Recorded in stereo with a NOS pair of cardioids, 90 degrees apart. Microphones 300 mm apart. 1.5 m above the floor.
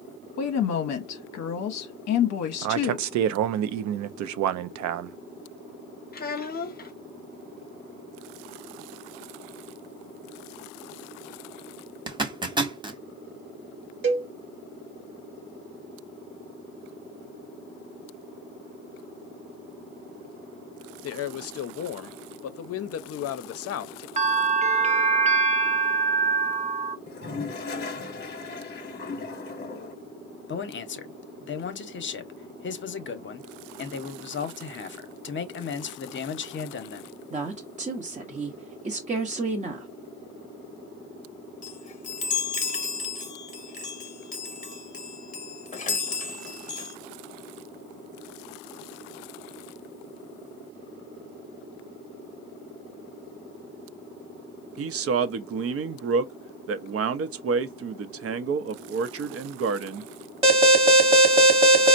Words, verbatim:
Wait a moment, girls and boys too. I can't stay at home in the evening if there's one in town. Mommy? The air was still warm, but the wind that blew out of the south... Bowen answered. They wanted his ship, his was a good one, and they were resolved to have her, to make amends for the damage he had done them. That, too, said he, is scarcely enough. He saw the gleaming brook that wound its way through the tangle of orchard and garden,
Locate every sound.
0.4 s a woman speaking: 65° left, 0.7 m
2.6 s a man speaking: 70° right, 0.5 m
6.1 s a child speaking: 30° left, 0.9 m
12.1 s a zipper: 15° right, 0.8 m
14.0 s a cowbell: 45° right, 1.2 m
21.0 s a man speaking: 50° left, 0.6 m
24.2 s a bell: 25° right, 0.5 m
27.1 s a toilet flushing: 35° left, 1.0 m
30.5 s a man speaking: 40° left, 0.8 m
37.3 s a woman speaking: 25° right, 0.8 m
41.6 s a chime: 25° left, 0.9 m
54.8 s a man speaking: 50° right, 0.6 m
60.4 s an alarm: 20° right, 1.2 m